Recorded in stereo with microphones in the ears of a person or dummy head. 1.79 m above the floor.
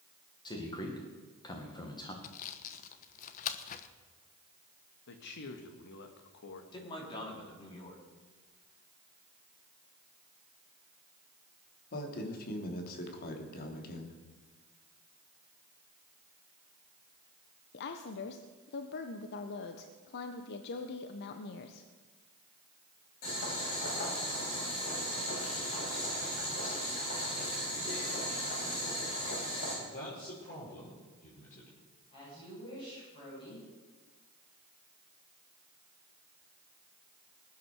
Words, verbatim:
City Creek, coming from its high. They cheered you when you left the court. Dick Mike Donovan of New York. But in a few minutes it quieted down again. The Icelanders, though burdened with our loads, climbed with the agility of mountaineers. That's a problem, he admitted. As you wish, Brody.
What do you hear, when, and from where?
0.5 s a man speaking: 30° left (ahead or behind), 2 m
2.2 s sawing: 45° left (ahead or behind), 1.1 m
5.1 s a man speaking: 70° left (ahead or behind), 2 m
6.7 s a man speaking: 25° left (ahead or behind), 3.5 m
11.9 s a man speaking: 50° left (ahead or behind), 3 m
17.7 s a woman speaking: 60° left (ahead or behind), 1.2 m
23.2 s boiling: 55° left (ahead or behind), 9 m
29.9 s a man speaking: 45° left (ahead or behind), 5 m
32.1 s a woman speaking: 35° left (ahead or behind), 10 m